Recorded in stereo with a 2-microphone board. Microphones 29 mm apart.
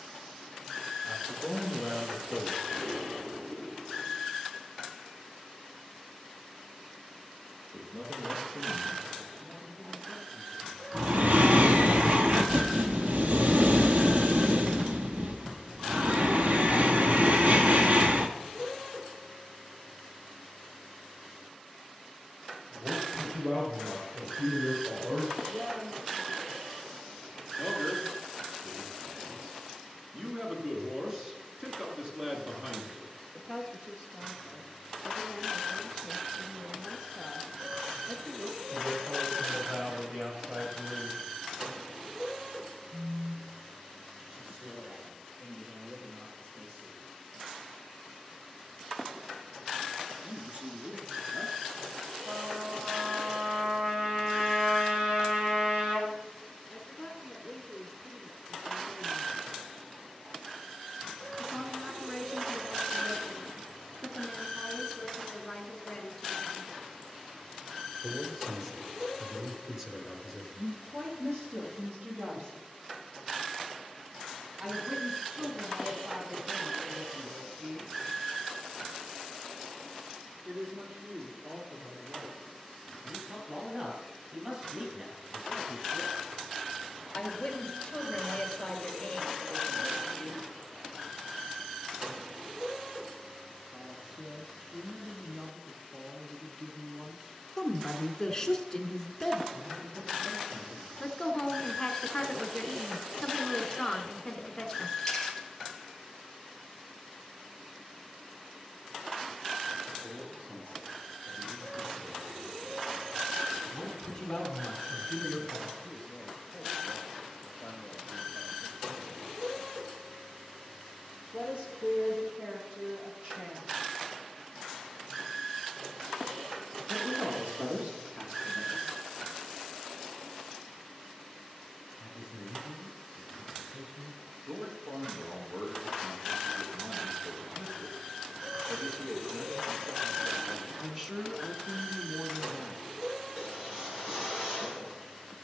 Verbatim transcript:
After going around the third, there's nothing left for me. You have a good horse. Take up this lad behind you. The path is too strong. Everyone has one chance to be on my side. Let's do it. You get close to the valve of the outside move. She's sore. And you're going to look in off the space. Oh, you see the little, huh? I'd forgotten that winter is pretty much the same. The following operations are about to begin. Put the man highest where the right is ready to begin. The word sunset. I believe you consider our position. You quite mistook Mister Darcy. I have witnessed children lay aside their games to listen to his speech. It is much used also by the young. You talk long enough. You must sleep now. You can't be swift. I have witnessed children lay aside their games to listen to his speech. Ah, sir, remember the nugget of bar you would give me once? Somebody will shust in his bed. I haven't put the sustenance in. Let's go home and patch the carpet with your eating. Something really strong and send it to fetch them. The word sunset. I believe you consider our position. I won't put you out much, so give me your paw. He is very cold blooded, and finally I believe I can take him to one side. Let us clear the character of chance. What is all this, brothers? Asked the mayor. That is an interview, a consultation. George Farnwell murdered his uncle to get money for his mistress. But is he a dentist and second job? I'm sure I can do more than that.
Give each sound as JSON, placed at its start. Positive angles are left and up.
{"t": 1.0, "sound": "a man speaking", "side_deg": -20, "distance_m": 2.5}
{"t": 2.7, "sound": "an explosion", "side_deg": -35, "distance_m": 1.3}
{"t": 7.7, "sound": "a man speaking", "side_deg": -45, "distance_m": 2.0}
{"t": 9.3, "sound": "a man speaking", "side_deg": -25, "distance_m": 3.5}
{"t": 10.9, "sound": "breathing", "side_deg": -65, "distance_m": 1.0}
{"t": 22.7, "sound": "a man speaking", "side_deg": -55, "distance_m": 4.0}
{"t": 25.5, "sound": "a woman speaking", "side_deg": -60, "distance_m": 3.0}
{"t": 27.6, "sound": "a man speaking", "side_deg": -25, "distance_m": 1.9}
{"t": 33.3, "sound": "a woman speaking", "side_deg": -20, "distance_m": 2.0}
{"t": 38.7, "sound": "a man speaking", "side_deg": -50, "distance_m": 4.0}
{"t": 42.9, "sound": "a phone buzzing", "side_deg": 0, "distance_m": 0.7}
{"t": 44.3, "sound": "a man speaking", "side_deg": -75, "distance_m": 5.0}
{"t": 50.2, "sound": "a man speaking", "side_deg": -45, "distance_m": 1.4}
{"t": 52.2, "sound": "a trumpet", "side_deg": -75, "distance_m": 3.0}
{"t": 56.7, "sound": "a woman speaking", "side_deg": 15, "distance_m": 1.3}
{"t": 61.4, "sound": "a woman speaking", "side_deg": -5, "distance_m": 1.8}
{"t": 68.0, "sound": "a man speaking", "side_deg": -30, "distance_m": 2.0}
{"t": 70.6, "sound": "a woman speaking", "side_deg": -70, "distance_m": 5.0}
{"t": 74.6, "sound": "a woman speaking", "side_deg": -40, "distance_m": 4.0}
{"t": 80.5, "sound": "a woman speaking", "side_deg": -65, "distance_m": 3.5}
{"t": 83.0, "sound": "a man speaking", "side_deg": -35, "distance_m": 3.0}
{"t": 87.1, "sound": "a woman speaking", "side_deg": 30, "distance_m": 3.0}
{"t": 93.7, "sound": "a man speaking", "side_deg": -10, "distance_m": 1.1}
{"t": 97.6, "sound": "a woman speaking", "side_deg": 15, "distance_m": 1.1}
{"t": 99.5, "sound": "a man speaking", "side_deg": -70, "distance_m": 4.5}
{"t": 101.0, "sound": "a woman speaking", "side_deg": 20, "distance_m": 1.2}
{"t": 105.0, "sound": "a camera shutter", "side_deg": 10, "distance_m": 3.0}
{"t": 110.0, "sound": "a man speaking", "side_deg": -65, "distance_m": 3.0}
{"t": 113.7, "sound": "a man speaking", "side_deg": 15, "distance_m": 3.5}
{"t": 115.8, "sound": "a man speaking", "side_deg": 35, "distance_m": 2.0}
{"t": 121.3, "sound": "a woman speaking", "side_deg": -45, "distance_m": 3.5}
{"t": 126.9, "sound": "a man speaking", "side_deg": -50, "distance_m": 4.0}
{"t": 132.0, "sound": "a man speaking", "side_deg": -35, "distance_m": 3.0}
{"t": 134.5, "sound": "a man speaking", "side_deg": -50, "distance_m": 4.0}
{"t": 140.8, "sound": "a woman speaking", "side_deg": -15, "distance_m": 1.1}
{"t": 143.3, "sound": "a whoosh", "side_deg": -25, "distance_m": 4.0}